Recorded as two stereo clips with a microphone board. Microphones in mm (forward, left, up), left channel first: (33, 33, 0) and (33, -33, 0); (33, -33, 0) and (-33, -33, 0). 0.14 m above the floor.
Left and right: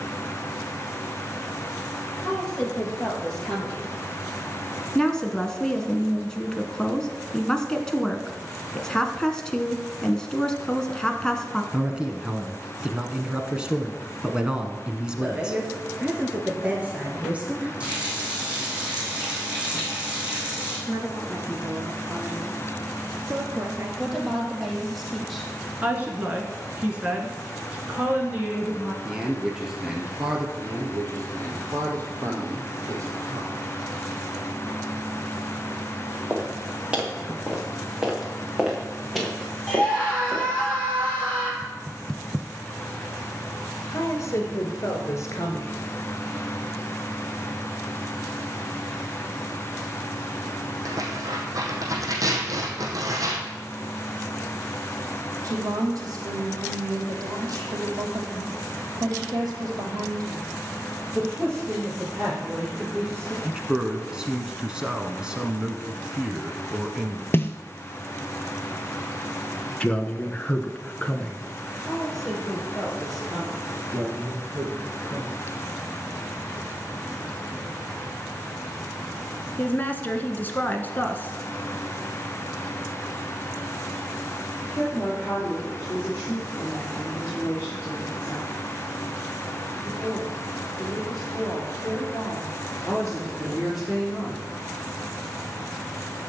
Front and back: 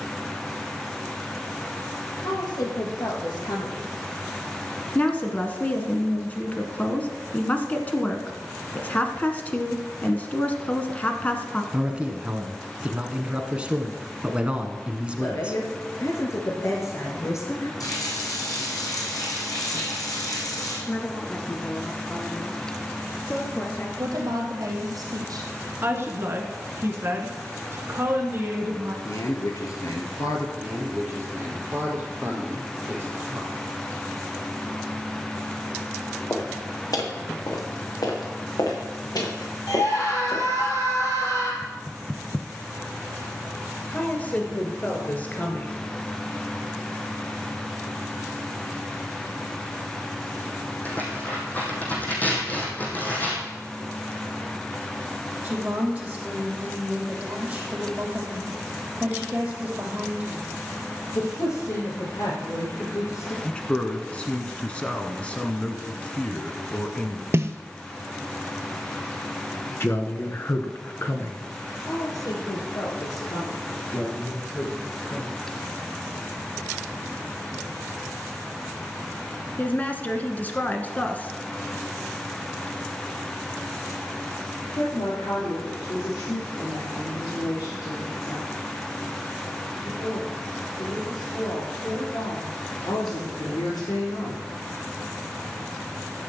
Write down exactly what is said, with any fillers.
How else did they tell it was coming? Now, said Leslie, as the meal drew to a close, we must get to work. It's half past two, and the stores close at half past five. Dorothea, however, did not interrupt her story, but went on in these words. Your presence at the bedside, Lucy. Mother won't let me go without calling you. So, of course, I told her about the baby's speech. I should like, he said, Colin the aid of my hand, which is then farthest end, which is then farthest from is from. Simply felt this coming. She longed to swim and made a dash for the overland, but she guessed was behind her. The twisting of the pathway produced each bird seems to sound some note of fear or anger. Johnny and Herbert are coming. All simply felt this coming. Johnny and Herbert are coming. His master he describes thus. Furthermore, Carly was a truth in that in his relation to himself. Before, the little squirrel, very long, always looking for weird thing on.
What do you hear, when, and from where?
2.2 s a woman speaking: 15° left, 4 m
5.0 s a woman speaking: 25° left, 1.3 m
11.7 s a man speaking: 145° right, 1.3 m
15.2 s a woman speaking: 25° right, 3 m
17.8 s a running tap: 15° right, 5.5 m
20.9 s a woman speaking: 55° right, 2 m
24.0 s a woman speaking: 175° right, 3 m
25.8 s a woman speaking: 150° right, 1.6 m
29.1 s a man speaking: 10° right, 2 m
30.6 s a man speaking: 120° right, 4 m
36.3 s footsteps: 25° right, 3.5 m; by 40.7 s 5° left, 7 m
39.7 s a scream: 20° left, 5 m
41.6 s knocking: 40° right, 0.8 m
43.9 s a woman speaking: 60° left, 2 m
50.9 s tearing paper: 60° right, 3 m
55.4 s a woman speaking: 110° right, 4.5 m
61.1 s a man speaking: 20° right, 4 m
63.4 s a man speaking: 35° right, 1.3 m
67.3 s a snare drum: 140° left, 0.8 m
69.8 s a man speaking: 25° left, 1.3 m
71.8 s a woman speaking: 5° right, 4 m
73.9 s a man speaking: 50° right, 3.5 m
79.6 s a woman speaking: 50° left, 1.3 m
84.7 s a woman speaking: 25° left, 5 m
89.8 s a woman speaking: 5° right, 6.5 m
92.8 s a man speaking: straight ahead, 7 m